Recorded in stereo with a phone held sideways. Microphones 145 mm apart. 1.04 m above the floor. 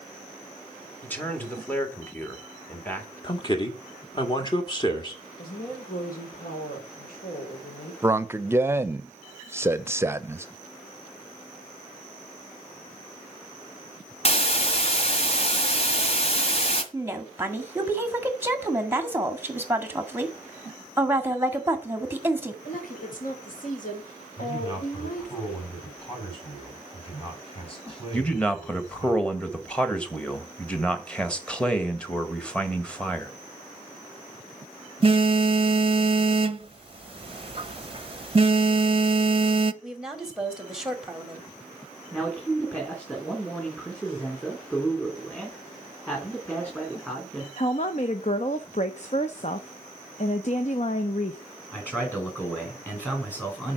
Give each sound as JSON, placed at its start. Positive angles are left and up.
{"t": 1.0, "sound": "a man speaking", "side_deg": 10, "distance_m": 2.5}
{"t": 3.2, "sound": "a man speaking", "side_deg": 30, "distance_m": 1.9}
{"t": 5.4, "sound": "a woman speaking", "side_deg": 80, "distance_m": 3.0}
{"t": 8.0, "sound": "a man speaking", "side_deg": -15, "distance_m": 0.7}
{"t": 14.2, "sound": "a hiss", "side_deg": 40, "distance_m": 1.7}
{"t": 16.9, "sound": "a woman speaking", "side_deg": -15, "distance_m": 1.8}
{"t": 22.6, "sound": "a woman speaking", "side_deg": 70, "distance_m": 4.0}
{"t": 24.4, "sound": "a man speaking", "side_deg": 40, "distance_m": 7.0}
{"t": 28.1, "sound": "a man speaking", "side_deg": 10, "distance_m": 1.6}
{"t": 35.0, "sound": "a phone buzzing", "side_deg": -40, "distance_m": 0.6}
{"t": 39.8, "sound": "a woman speaking", "side_deg": -5, "distance_m": 2.5}
{"t": 42.1, "sound": "a man speaking", "side_deg": 10, "distance_m": 3.5}
{"t": 47.6, "sound": "a woman speaking", "side_deg": 50, "distance_m": 0.8}
{"t": 51.7, "sound": "a man speaking", "side_deg": 15, "distance_m": 5.0}